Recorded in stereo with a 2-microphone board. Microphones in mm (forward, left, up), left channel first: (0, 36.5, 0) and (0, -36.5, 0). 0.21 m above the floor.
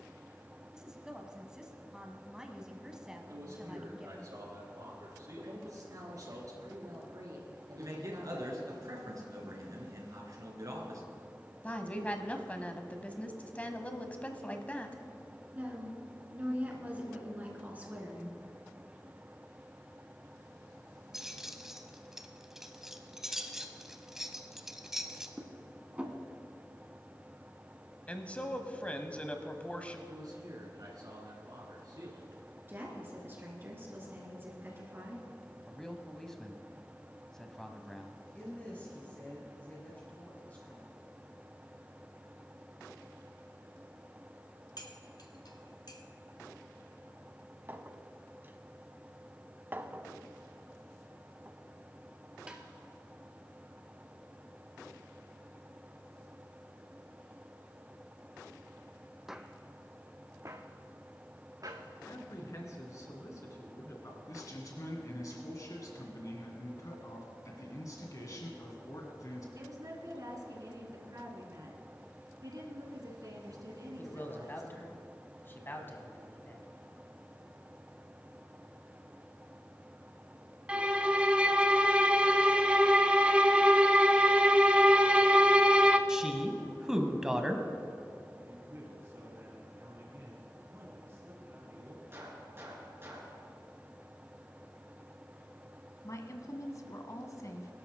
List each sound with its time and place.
0.7 s a woman speaking: 10° right (ahead or behind), 1.2 m
3.3 s a man speaking: 60° right (ahead or behind), 5 m
5.4 s a woman speaking: 50° right (ahead or behind), 3 m
7.8 s a man speaking: 50° right (ahead or behind), 3 m
11.6 s a woman speaking: 20° left (ahead or behind), 1.1 m
15.6 s a woman speaking: 20° right (ahead or behind), 3 m
21.1 s keys jangling: 5° right (ahead or behind), 0.8 m
25.4 s dishes clattering: 15° right (ahead or behind), 1.2 m
28.1 s a man speaking: 15° left (ahead or behind), 1.0 m
30.1 s a man speaking: 55° right (ahead or behind), 2 m
32.7 s a woman speaking: 30° right (ahead or behind), 2.5 m
35.7 s a man speaking: 5° left (ahead or behind), 1.1 m
38.4 s a woman speaking: 20° left (ahead or behind), 2 m
44.8 s cutlery clinking: 65° left (ahead or behind), 1.3 m
47.7 s a clink: 25° right (ahead or behind), 0.7 m
52.5 s tapping: 15° right (ahead or behind), 1.3 m
59.3 s footsteps: 5° right (ahead or behind), 0.6 m; by 61.9 s 50° right (ahead or behind), 1.9 m
62.1 s a man speaking: 45° left (ahead or behind), 2.5 m
64.3 s a man speaking: 50° left (ahead or behind), 2 m
69.5 s a woman speaking: 55° right (ahead or behind), 2.5 m
74.0 s a man speaking: 30° left (ahead or behind), 1.5 m
80.7 s a violin: 15° right (ahead or behind), 0.6 m
86.1 s a woman speaking: 10° right (ahead or behind), 1.2 m
88.4 s a man speaking: 35° right (ahead or behind), 2 m
92.1 s a gunshot: 35° right (ahead or behind), 3.5 m
96.0 s a woman speaking: 45° left (ahead or behind), 1.4 m